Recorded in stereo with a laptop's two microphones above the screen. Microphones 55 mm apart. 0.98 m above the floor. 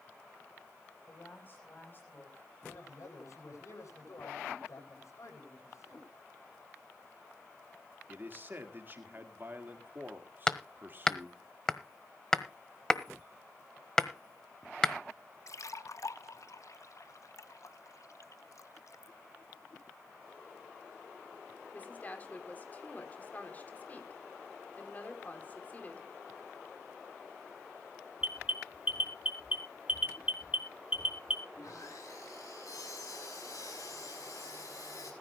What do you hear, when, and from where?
1.1 s a woman speaking: 35° left (ahead or behind), 5 m
2.6 s a man speaking: 60° left (ahead or behind), 9.5 m
8.1 s a man speaking: 35° right (ahead or behind), 1.9 m
10.5 s hammering: 10° left (ahead or behind), 1.3 m
15.5 s a splash: 60° left (ahead or behind), 0.7 m
21.7 s a woman speaking: 25° left (ahead or behind), 3 m
28.2 s an alarm: 20° right (ahead or behind), 2 m
31.5 s sawing: 75° left (ahead or behind), 6.5 m